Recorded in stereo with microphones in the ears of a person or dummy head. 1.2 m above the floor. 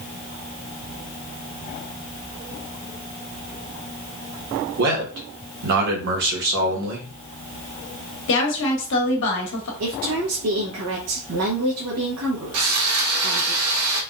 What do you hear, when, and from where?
4.8 s a man speaking: 60° right (ahead or behind), 1.0 m
8.3 s a woman speaking: 65° left (ahead or behind), 1.3 m
9.8 s a woman speaking: 85° right, 0.8 m
12.5 s sawing: 75° right (ahead or behind), 1.0 m